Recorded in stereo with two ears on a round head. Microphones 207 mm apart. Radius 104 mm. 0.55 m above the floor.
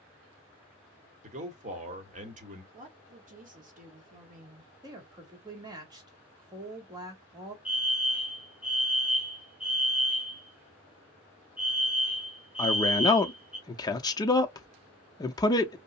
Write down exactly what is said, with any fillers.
To go far and to in- What would Jesus do before being? They are perfectly matched. Coal black, all. I ran out and catched it up and put it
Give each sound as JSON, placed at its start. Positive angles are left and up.
{"t": 1.2, "sound": "a man speaking", "side_deg": -35, "distance_m": 1.2}
{"t": 2.7, "sound": "a woman speaking", "side_deg": -35, "distance_m": 1.6}
{"t": 4.8, "sound": "a woman speaking", "side_deg": -20, "distance_m": 1.4}
{"t": 7.7, "sound": "a fire alarm", "side_deg": -5, "distance_m": 2.0}
{"t": 12.6, "sound": "a man speaking", "side_deg": 15, "distance_m": 0.6}